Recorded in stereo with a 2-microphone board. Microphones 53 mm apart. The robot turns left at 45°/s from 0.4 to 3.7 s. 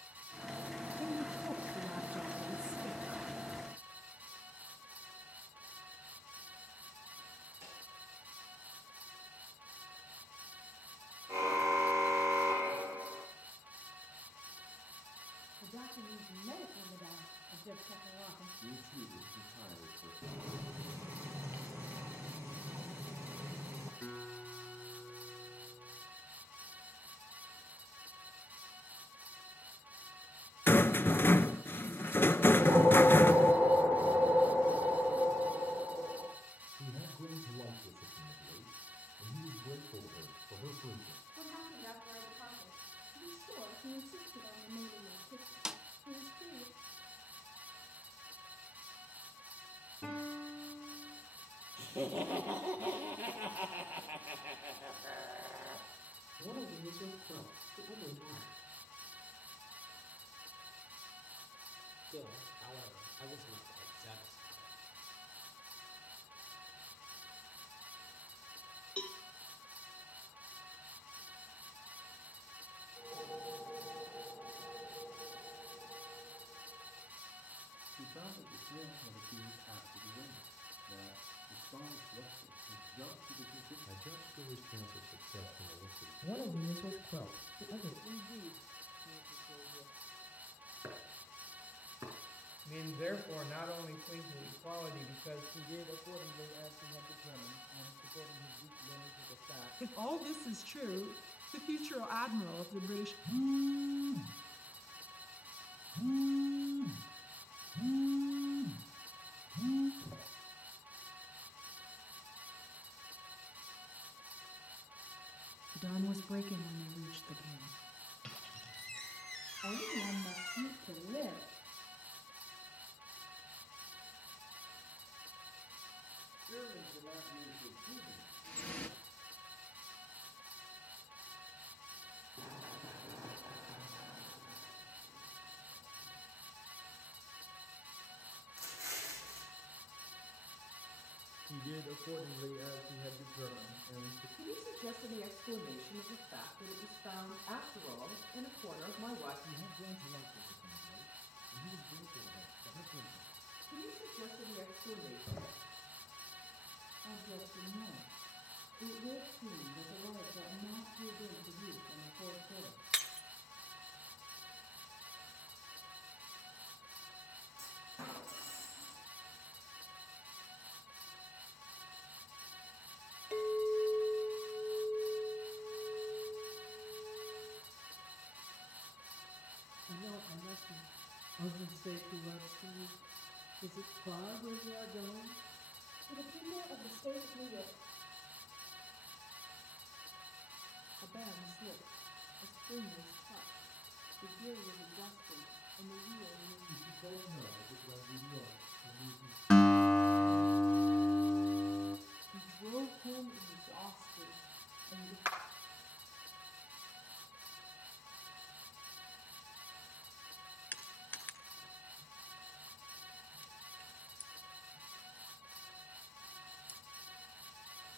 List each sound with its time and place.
1.0 s a woman speaking: 25° right (ahead or behind), 1.4 m; by 3.0 s 15° right (ahead or behind), 1.4 m
7.6 s a snare drum: 55° right (ahead or behind), 9 m
11.3 s a car horn: 75° right (ahead or behind), 4 m
15.6 s a woman speaking: 40° right (ahead or behind), 4.5 m
18.6 s a man speaking: 45° right (ahead or behind), 6.5 m
20.2 s boiling: 55° right (ahead or behind), 3 m
24.0 s a guitar: 15° left (ahead or behind), 1.6 m
30.7 s a rattle: 45° left (ahead or behind), 0.6 m
32.5 s a whoosh: 75° right (ahead or behind), 9 m
36.8 s a man speaking: 60° right (ahead or behind), 3.5 m
41.4 s a woman speaking: 25° right (ahead or behind), 10 m
43.1 s a woman speaking: 60° right (ahead or behind), 6.5 m
45.6 s a snare drum: 10° right (ahead or behind), 0.5 m
50.0 s a guitar: 25° right (ahead or behind), 8.5 m
51.8 s laughter: 55° right (ahead or behind), 2.5 m
56.4 s a woman speaking: 15° right (ahead or behind), 5 m
62.1 s a man speaking: 10° right (ahead or behind), 3.5 m
69.0 s a cowbell: 25° left (ahead or behind), 0.7 m
73.0 s a whoosh: 5° left (ahead or behind), 0.9 m
78.0 s a man speaking: 75° right (ahead or behind), 4 m
83.8 s a man speaking: centre (ahead or behind), 2.5 m
86.2 s a woman speaking: 35° left (ahead or behind), 1.9 m
88.0 s a woman speaking: 5° left (ahead or behind), 4 m
90.8 s chopping: 65° right (ahead or behind), 7 m
92.7 s a man speaking: centre (ahead or behind), 3 m
95.5 s a man speaking: 50° right (ahead or behind), 3 m
99.8 s a woman speaking: centre (ahead or behind), 1.1 m
103.2 s a phone buzzing: 65° right (ahead or behind), 3 m
110.0 s a door slam: 65° right (ahead or behind), 7 m
115.8 s a woman speaking: 5° left (ahead or behind), 1.5 m
118.2 s a squeak: 10° left (ahead or behind), 2.5 m
119.6 s a woman speaking: 40° right (ahead or behind), 4 m
126.5 s a man speaking: 30° right (ahead or behind), 8 m
128.4 s dripping: 25° left (ahead or behind), 1.1 m
132.4 s running footsteps: 55° right (ahead or behind), 3.5 m; by 136.2 s 75° right (ahead or behind), 8 m
138.6 s an explosion: 75° right (ahead or behind), 5 m
141.5 s a man speaking: 30° right (ahead or behind), 2.5 m
144.4 s a woman speaking: 35° right (ahead or behind), 5.5 m
149.4 s a man speaking: 55° right (ahead or behind), 2.5 m
153.7 s a woman speaking: 30° right (ahead or behind), 7.5 m
155.3 s a door slam: 5° right (ahead or behind), 4.5 m
157.0 s a woman speaking: 25° right (ahead or behind), 5 m
162.9 s breaking glass: 10° right (ahead or behind), 1.3 m
167.6 s a clunk: 70° right (ahead or behind), 7 m
173.3 s a clink: 20° right (ahead or behind), 2 m
179.9 s a man speaking: 70° right (ahead or behind), 3.5 m
186.1 s a woman speaking: 55° right (ahead or behind), 4 m
191.0 s a woman speaking: 65° right (ahead or behind), 3 m
196.7 s a man speaking: 65° right (ahead or behind), 7 m
199.5 s a guitar: 15° left (ahead or behind), 1.1 m
202.3 s a woman speaking: 55° right (ahead or behind), 2.5 m
205.2 s a clap: 45° right (ahead or behind), 2.5 m
210.7 s crushing: 35° left (ahead or behind), 1.4 m